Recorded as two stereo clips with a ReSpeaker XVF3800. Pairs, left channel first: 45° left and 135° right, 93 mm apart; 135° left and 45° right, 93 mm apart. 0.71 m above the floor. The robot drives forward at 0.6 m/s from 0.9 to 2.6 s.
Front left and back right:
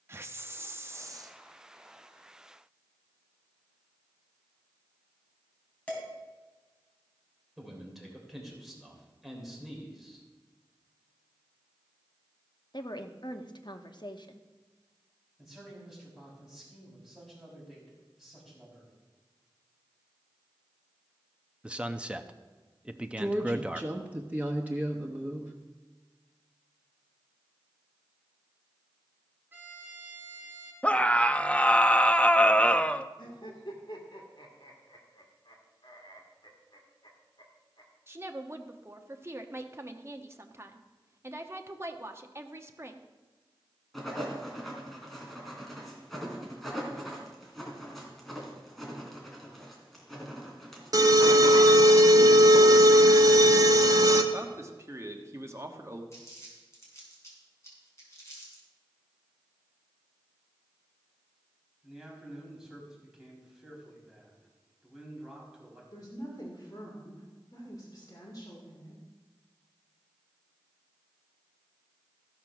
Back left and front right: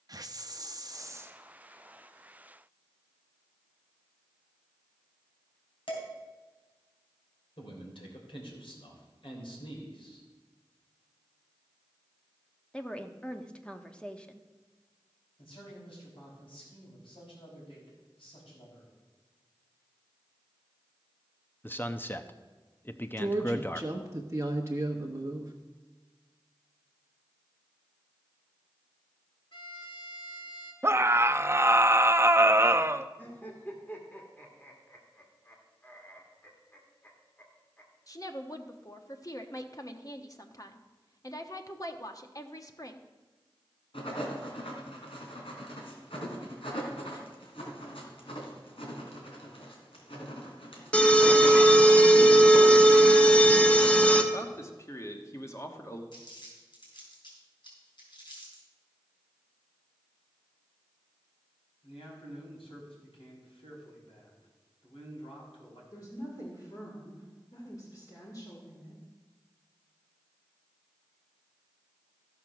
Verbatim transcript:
The women take a pinch of snuff and sneeze. They were in earnest conversation. The sun set. It began to grow George dark. jumped at the idea of a move. She never would before for fear it might come in handy sometime, and I've had to whitewash it every spring. About this period, he was offered a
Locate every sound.
0.1 s a hiss: 80° right, 0.6 m; by 1.4 s 110° right, 0.6 m
5.9 s dishes clattering: 120° left, 3.5 m
7.6 s a man speaking: 135° left, 3.5 m
12.7 s a woman speaking: 60° left, 0.9 m
15.4 s a man speaking: 135° left, 5 m
21.6 s a man speaking: 165° left, 0.6 m
23.2 s a woman speaking: 75° right, 1.0 m
29.5 s a violin: 160° left, 1.6 m
30.8 s a scream: 20° right, 0.5 m
33.2 s laughter: 70° left, 2 m
38.1 s a woman speaking: 175° left, 1.0 m
43.9 s writing: 135° left, 2.5 m
50.9 s an alarm: 155° right, 1.0 m
54.3 s a man speaking: straight behind, 1.3 m
56.1 s crumpling: 105° left, 4 m
61.8 s a man speaking: 140° left, 4.5 m
65.9 s a woman speaking: 90° left, 2.5 m